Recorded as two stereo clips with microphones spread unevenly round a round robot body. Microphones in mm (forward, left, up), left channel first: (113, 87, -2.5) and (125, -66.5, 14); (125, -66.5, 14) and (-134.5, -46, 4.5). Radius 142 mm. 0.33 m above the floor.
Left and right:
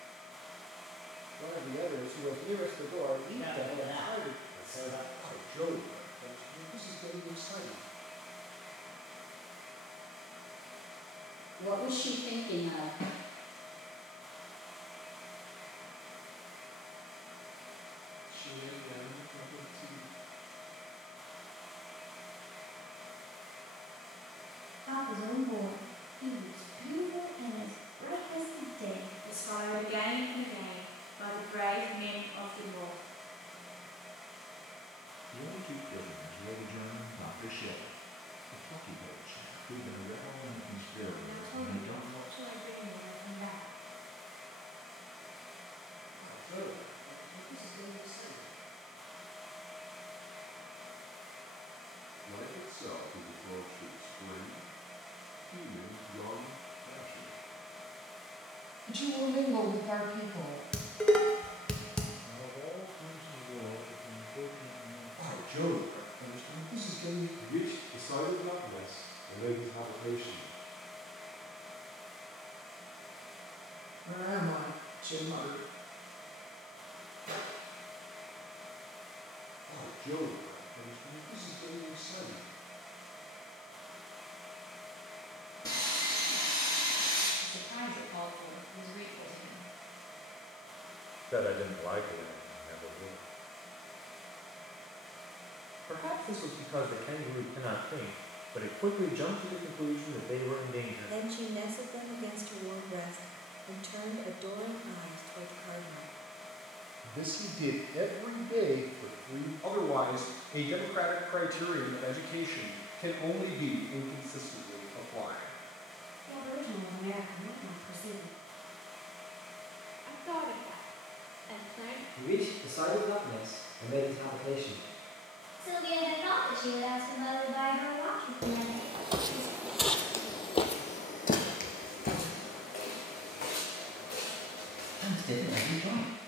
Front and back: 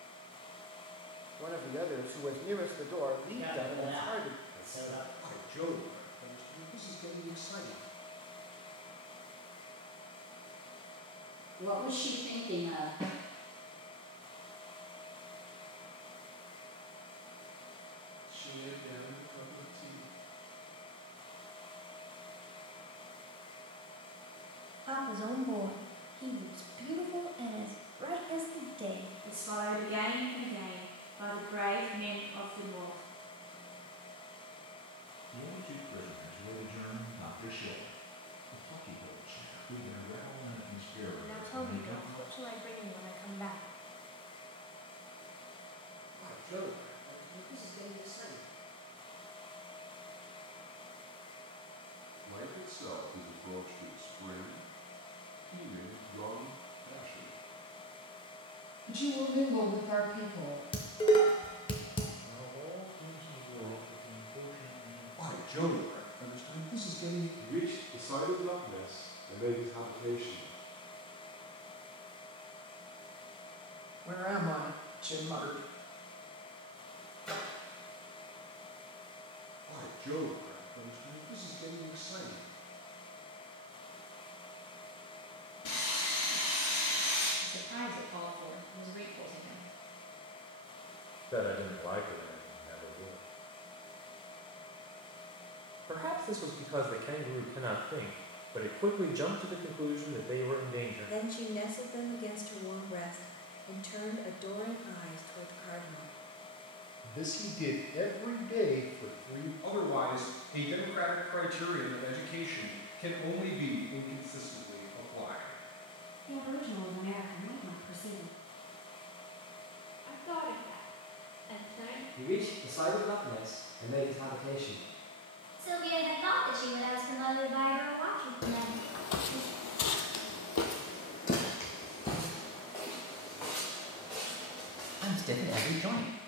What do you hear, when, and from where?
1.4 s a man speaking: 110° right, 1.0 m
3.3 s a man speaking: 140° left, 1.7 m
5.2 s a man speaking: 35° right, 1.6 m
11.6 s a woman speaking: 90° left, 3 m
13.0 s a snare drum: 100° left, 3 m
18.3 s a woman speaking: 110° left, 3 m
24.9 s a woman speaking: 120° right, 1.5 m
29.2 s a woman speaking: 95° left, 3 m
35.3 s a man speaking: 65° left, 3 m
41.2 s a woman speaking: 85° right, 1.3 m
46.2 s a man speaking: 120° left, 3 m
52.3 s a man speaking: 165° right, 2 m
58.9 s a woman speaking: 10° left, 3 m
60.7 s dishes clattering: 35° left, 0.8 m
62.2 s a man speaking: 170° left, 1.3 m
65.2 s a man speaking: 75° right, 1.7 m
67.4 s a man speaking: 90° left, 3 m
74.0 s a woman speaking: 100° right, 1.8 m
77.3 s a microwave: 90° right, 1.7 m
79.7 s a man speaking: 135° left, 2.5 m
85.7 s sawing: 30° left, 2.5 m
87.4 s a woman speaking: 120° left, 2.5 m
91.3 s a man speaking: 50° left, 1.0 m
95.9 s a man speaking: 150° right, 0.9 m
101.1 s a woman speaking: 50° right, 1.1 m
107.0 s a man speaking: 45° right, 1.2 m
109.6 s a man speaking: 40° left, 2.0 m
116.3 s a woman speaking: 5° right, 2.5 m
120.1 s a woman speaking: straight ahead, 1.2 m
122.2 s a man speaking: 80° left, 3 m
125.6 s a woman speaking: 170° left, 2 m
128.4 s footsteps: 45° right, 1.1 m; by 135.7 s 85° left, 3.5 m
135.0 s a man speaking: 115° right, 1.3 m